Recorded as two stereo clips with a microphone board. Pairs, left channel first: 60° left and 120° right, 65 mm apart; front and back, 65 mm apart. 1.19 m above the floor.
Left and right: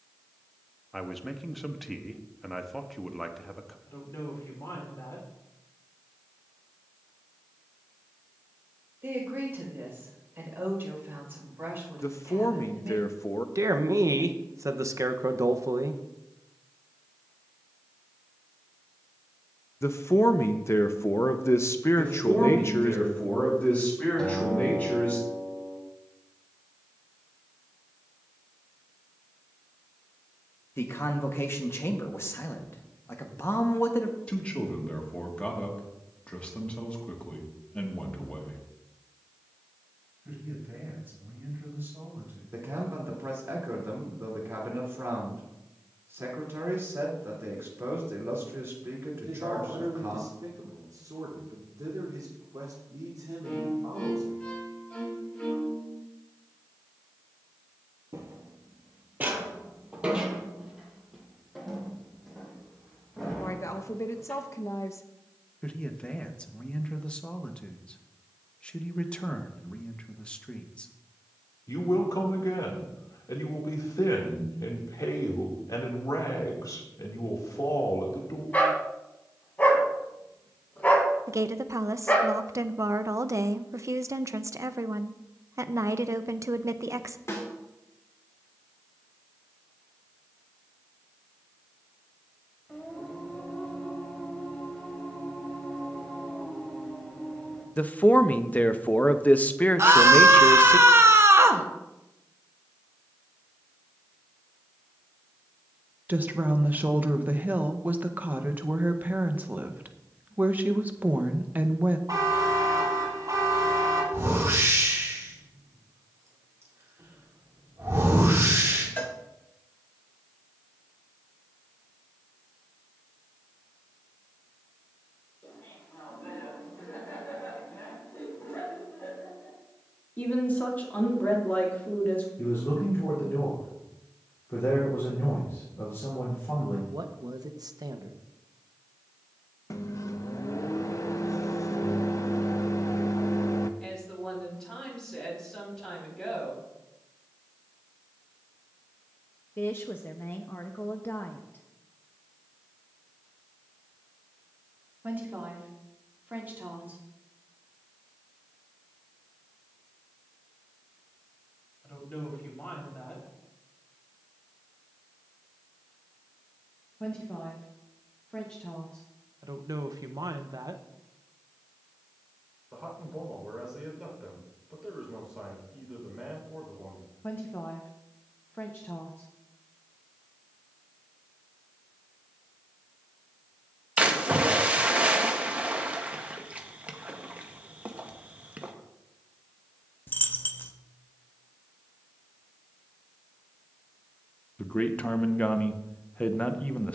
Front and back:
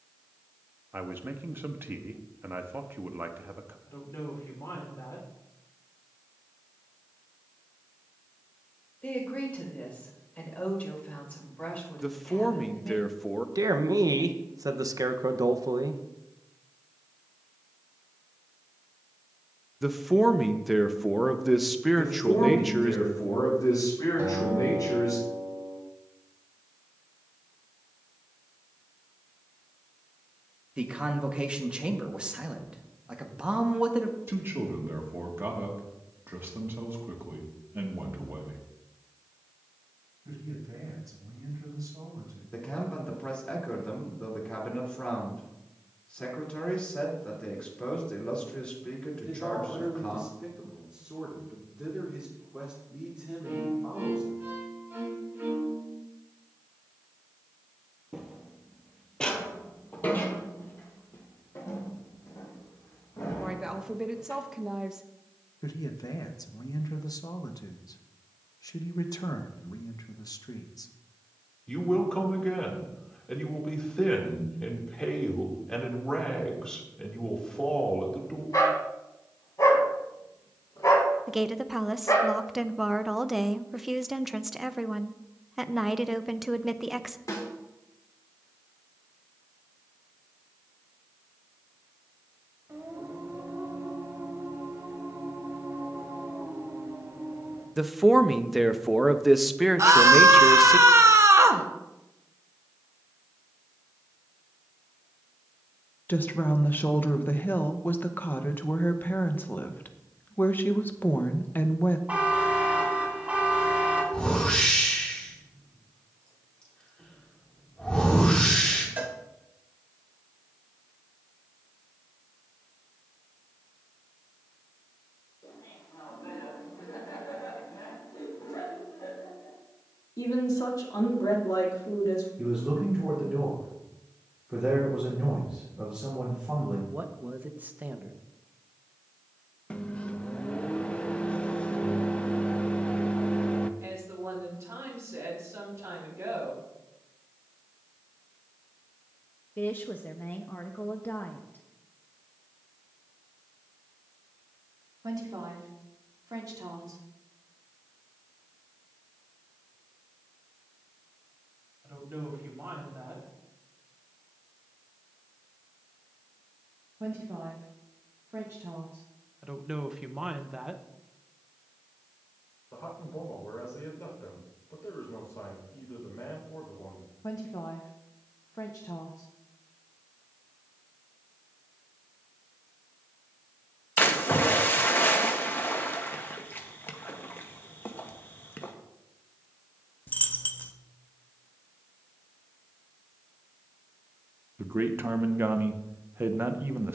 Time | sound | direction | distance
0.9 | a man speaking | 145° left | 0.8 m
3.9 | a woman speaking | 25° left | 3.5 m
9.0 | a woman speaking | 65° right | 4.5 m
12.0 | a man speaking | 85° left | 0.7 m
13.6 | a man speaking | 160° right | 0.8 m
19.8 | a man speaking | 90° left | 0.6 m
22.0 | a man speaking | 5° right | 5.5 m
24.2 | a guitar | 140° left | 2.5 m
30.8 | a man speaking | 105° left | 1.1 m
34.3 | a man speaking | 130° left | 1.7 m
40.2 | a man speaking | straight behind | 6 m
42.5 | a man speaking | 70° right | 3 m
49.2 | a man speaking | 95° right | 3 m
53.4 | a violin | 130° left | 2 m
58.1 | footsteps | 105° right | 1.7 m
63.4 | a woman speaking | 100° left | 0.9 m
65.6 | a man speaking | 10° right | 0.9 m
71.7 | a man speaking | 75° left | 2 m
78.5 | a dog barking | straight ahead | 2 m
81.3 | a woman speaking | 95° right | 0.5 m
87.3 | a snare drum | 15° left | 3 m
92.7 | singing | 135° left | 2.5 m
97.8 | a man speaking | 90° left | 0.5 m
99.8 | a scream | 155° right | 0.8 m
106.1 | a woman speaking | 60° right | 0.8 m
112.1 | a buzzer | 115° right | 3.5 m
114.1 | a whoosh | 75° right | 2 m
119.0 | a cowbell | 120° left | 1.4 m
125.4 | laughter | 5° right | 5 m
130.2 | a woman speaking | straight ahead | 2.5 m
132.4 | a man speaking | 105° left | 3 m
136.9 | a man speaking | 120° right | 0.9 m
139.7 | a microwave | 65° left | 0.5 m
143.8 | a woman speaking | 140° left | 4.5 m
149.6 | a woman speaking | 35° left | 0.6 m
155.0 | a woman speaking | straight behind | 2 m
161.8 | a woman speaking | 130° left | 4 m
167.0 | a woman speaking | 135° left | 1.1 m
169.4 | a woman speaking | 100° right | 0.7 m
172.7 | a man speaking | 40° right | 4 m
177.2 | a woman speaking | 10° left | 0.8 m
184.0 | a splash | 55° right | 0.8 m
190.1 | a dropped coin | 35° left | 0.6 m
194.6 | a man speaking | 130° left | 0.6 m